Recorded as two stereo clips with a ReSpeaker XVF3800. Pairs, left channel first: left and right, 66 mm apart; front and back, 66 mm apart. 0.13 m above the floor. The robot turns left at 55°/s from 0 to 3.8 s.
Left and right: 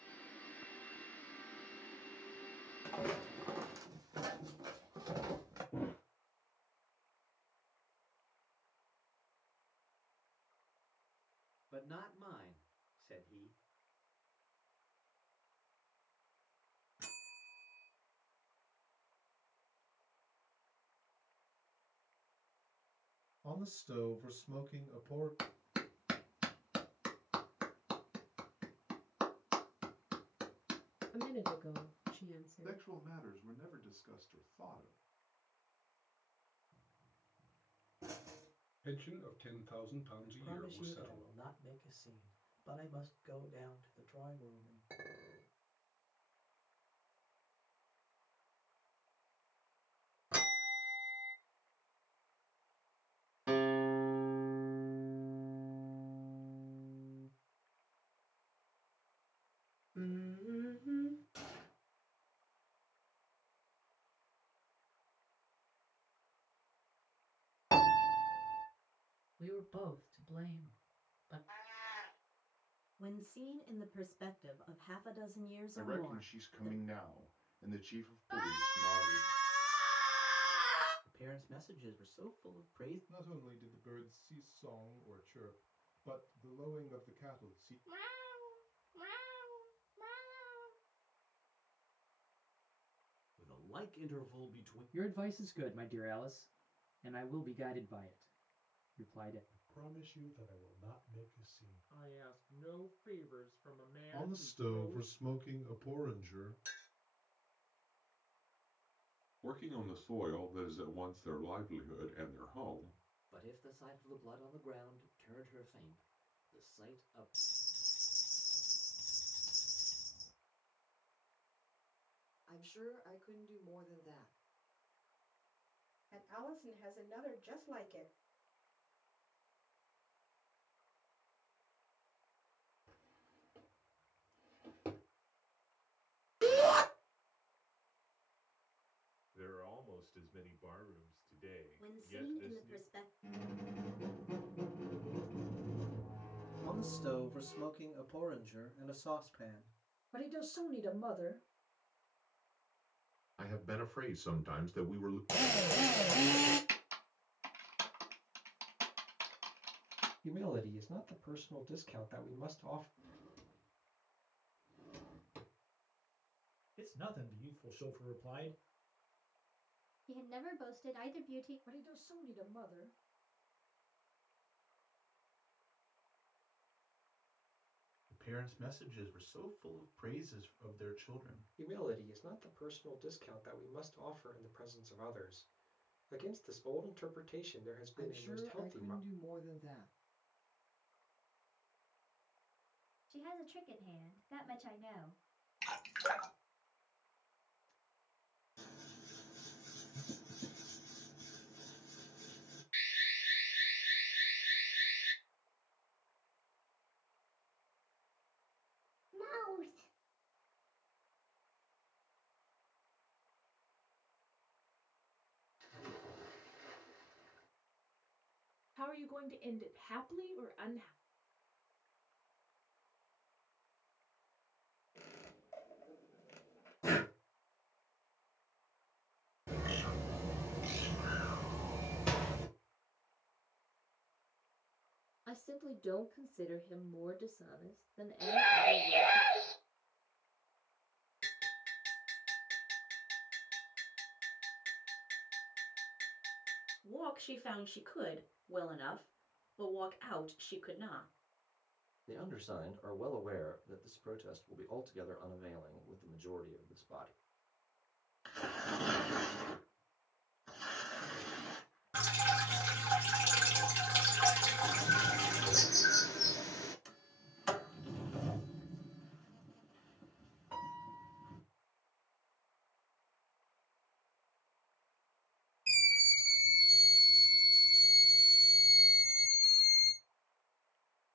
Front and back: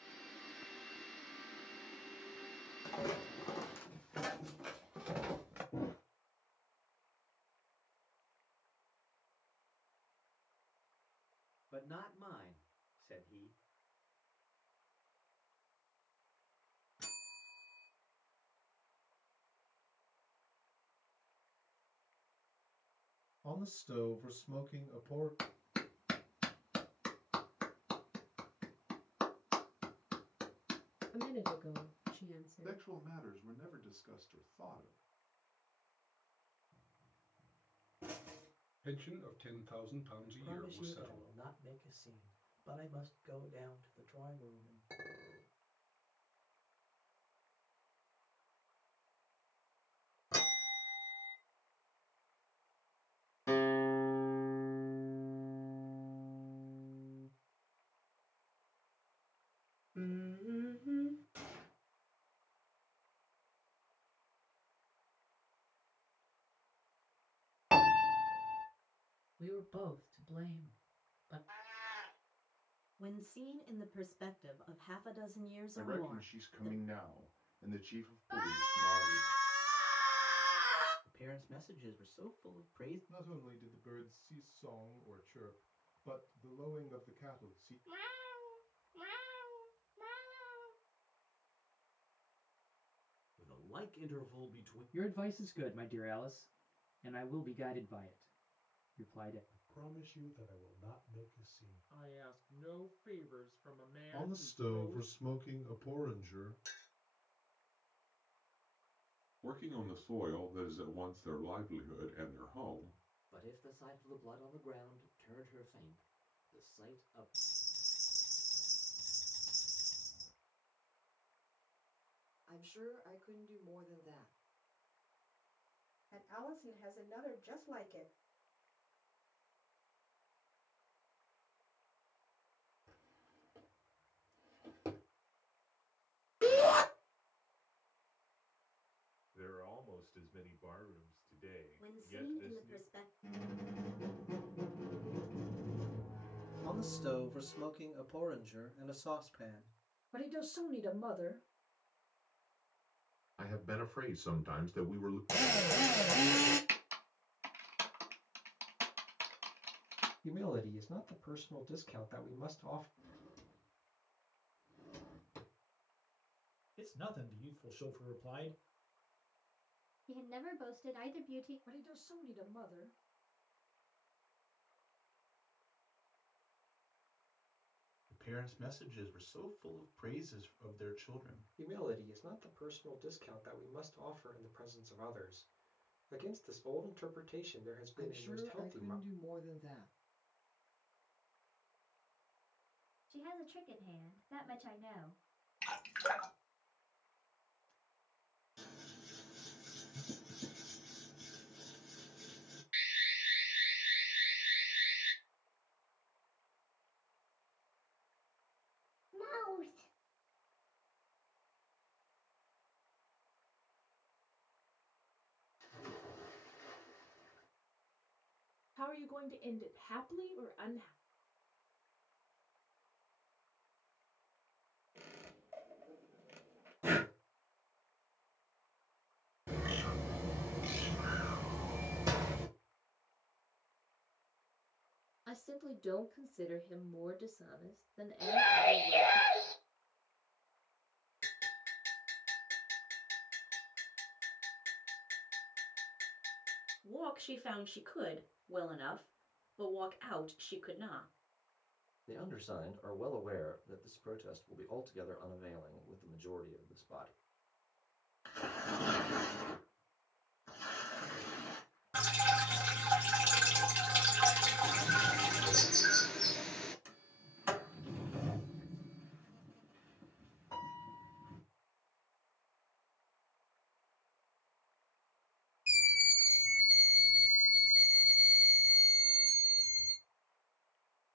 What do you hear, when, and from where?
2.9 s footsteps: 40° left, 0.7 m; by 5.6 s 120° right, 1.1 m
5.7 s a thud: 35° left, 0.7 m
11.7 s a man speaking: 25° left, 2 m
17.0 s a bell: 70° right, 1.8 m
23.4 s a man speaking: 45° right, 1.6 m
25.4 s a clap: 45° right, 0.9 m
31.1 s a woman speaking: 40° left, 1.4 m
32.6 s a man speaking: 125° right, 1.3 m
36.7 s a pop: 125° right, 0.8 m
38.8 s a man speaking: 130° left, 1.3 m
40.2 s a man speaking: 160° left, 1.5 m
44.9 s a clink: 140° right, 1.3 m
50.3 s a bell: 20° right, 1.7 m
53.5 s a guitar: 25° right, 2.5 m
60.0 s singing: 150° right, 2.0 m
61.4 s a gunshot: 165° right, 1.5 m
67.7 s a piano: 100° left, 0.5 m
69.4 s a woman speaking: 140° right, 1.7 m
71.5 s a cat meowing: 135° left, 1.0 m
73.0 s a woman speaking: 50° left, 1.3 m
75.8 s a man speaking: 165° right, 1.2 m
78.3 s a shout: 160° right, 1.4 m
81.0 s a man speaking: 15° right, 1.7 m
83.1 s a man speaking: 50° right, 1.9 m
87.9 s a cat meowing: 120° right, 0.7 m
93.4 s a man speaking: 30° left, 1.2 m
94.9 s a man speaking: 55° right, 1.6 m
99.5 s a man speaking: 20° right, 2.5 m
101.9 s a woman speaking: 75° left, 1.3 m
104.1 s a man speaking: 30° right, 2.5 m
106.7 s a clink: 30° right, 2 m
109.4 s a man speaking: 170° right, 1.5 m
113.3 s a man speaking: 15° left, 2.0 m
117.3 s a bell: 140° left, 1.4 m
122.5 s a woman speaking: 160° left, 1.3 m
126.1 s a woman speaking: 25° right, 2.5 m
132.9 s a drawer: 145° right, 1.2 m
136.4 s a shout: 10° right, 1.3 m
139.3 s a man speaking: 20° right, 1.9 m
141.8 s a woman speaking: 10° left, 2 m
143.2 s a squeak: 30° left, 1.7 m
146.6 s a man speaking: 110° left, 1.6 m
150.1 s a man speaking: 145° left, 1.3 m
153.4 s a man speaking: 165° right, 1.8 m
155.3 s a drill: 40° left, 1.1 m
156.7 s typing on a keyboard: 130° right, 0.6 m
160.2 s a man speaking: 30° right, 2 m
163.0 s a drawer: 30° right, 1.7 m
166.8 s a man speaking: 75° right, 1.9 m
170.1 s a woman speaking: 170° left, 1.1 m
171.7 s a man speaking: 105° right, 1.3 m
178.1 s a man speaking: 60° right, 1.7 m
181.6 s a man speaking: 165° left, 1.3 m
188.0 s a woman speaking: 50° left, 1.5 m
193.1 s a woman speaking: 160° right, 1.7 m
195.6 s dripping: 20° left, 0.8 m
198.6 s scissors: 95° left, 1.1 m
202.7 s an alarm: 130° left, 1.7 m
209.1 s a child speaking: 30° right, 0.6 m
215.6 s a splash: 25° right, 2.5 m
218.8 s a woman speaking: 10° right, 1.9 m
224.9 s a squeak: 130° left, 0.6 m
226.8 s breathing: 125° left, 0.6 m
229.5 s a bird: 130° right, 1.3 m
232.1 s a gunshot: 165° left, 1.0 m
235.3 s a woman speaking: 90° left, 1.3 m
238.2 s a scream: 20° left, 2 m
241.2 s a bell: 25° left, 2.5 m
246.8 s a woman speaking: 135° left, 1.2 m
252.1 s a man speaking: 35° right, 1.4 m
258.2 s tearing paper: 10° left, 1.0 m
261.9 s dripping: 130° right, 1.4 m
264.6 s a bird: 75° left, 0.6 m
266.9 s a sliding door: 170° left, 1.0 m
270.5 s a piano: 25° right, 1.8 m
275.7 s a scream: 165° left, 1.8 m